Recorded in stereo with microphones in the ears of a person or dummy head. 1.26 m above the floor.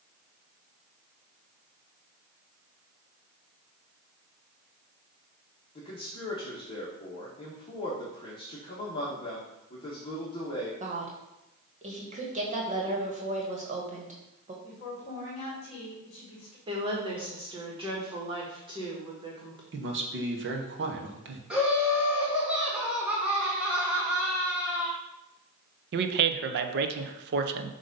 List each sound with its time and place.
5.8 s a man speaking: 25° left (ahead or behind), 1.4 m
10.8 s a woman speaking: 35° right (ahead or behind), 1.5 m
14.6 s a woman speaking: 30° left (ahead or behind), 2 m
16.7 s a woman speaking: 25° right (ahead or behind), 1.5 m
19.7 s a man speaking: 60° right (ahead or behind), 0.9 m
21.5 s laughter: 5° right (ahead or behind), 2.0 m
25.9 s a man speaking: 55° right (ahead or behind), 0.6 m